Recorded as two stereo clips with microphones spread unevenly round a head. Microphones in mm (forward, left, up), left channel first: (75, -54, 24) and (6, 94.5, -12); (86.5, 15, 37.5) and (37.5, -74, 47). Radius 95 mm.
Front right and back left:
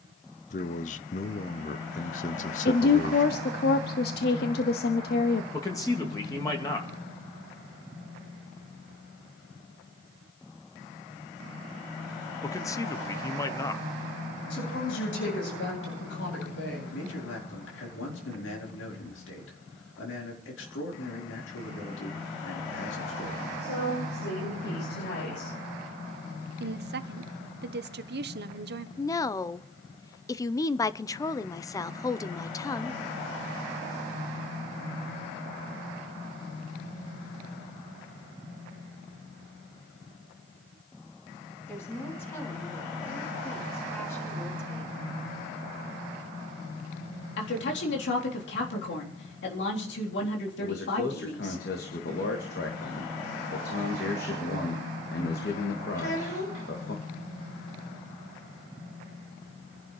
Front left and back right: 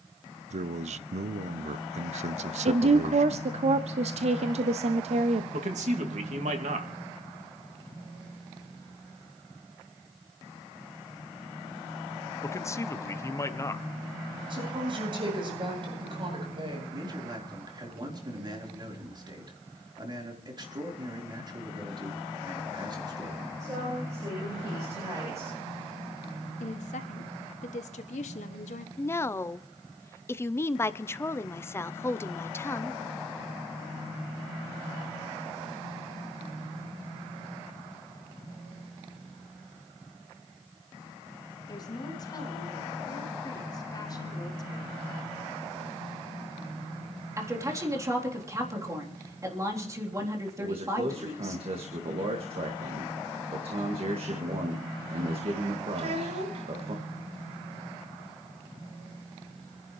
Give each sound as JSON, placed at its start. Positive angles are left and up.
{"t": 0.5, "sound": "a man speaking", "azimuth_deg": -120, "distance_m": 0.6}
{"t": 2.6, "sound": "a woman speaking", "azimuth_deg": -105, "distance_m": 0.7}
{"t": 5.5, "sound": "a man speaking", "azimuth_deg": -135, "distance_m": 2.0}
{"t": 12.4, "sound": "a man speaking", "azimuth_deg": 0, "distance_m": 1.1}
{"t": 14.5, "sound": "a woman speaking", "azimuth_deg": -80, "distance_m": 9.5}
{"t": 16.9, "sound": "a man speaking", "azimuth_deg": -75, "distance_m": 4.0}
{"t": 23.6, "sound": "a woman speaking", "azimuth_deg": -60, "distance_m": 9.5}
{"t": 26.6, "sound": "a woman speaking", "azimuth_deg": 90, "distance_m": 1.1}
{"t": 29.0, "sound": "a woman speaking", "azimuth_deg": -5, "distance_m": 0.6}
{"t": 41.7, "sound": "a woman speaking", "azimuth_deg": 10, "distance_m": 3.5}
{"t": 47.4, "sound": "a woman speaking", "azimuth_deg": -60, "distance_m": 3.5}
{"t": 50.6, "sound": "a man speaking", "azimuth_deg": -95, "distance_m": 2.0}
{"t": 56.0, "sound": "a child speaking", "azimuth_deg": -115, "distance_m": 3.0}